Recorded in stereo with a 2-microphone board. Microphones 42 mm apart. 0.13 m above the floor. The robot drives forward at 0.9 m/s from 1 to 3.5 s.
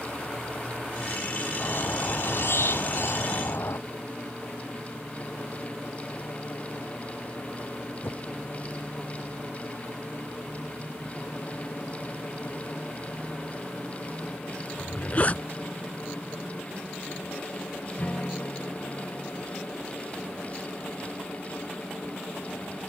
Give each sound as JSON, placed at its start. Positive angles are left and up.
{"t": 1.6, "sound": "a squeak", "side_deg": 55}
{"t": 8.0, "sound": "a whoosh", "side_deg": 55}
{"t": 14.8, "sound": "a zipper", "side_deg": 35}
{"t": 18.0, "sound": "a guitar", "side_deg": 30}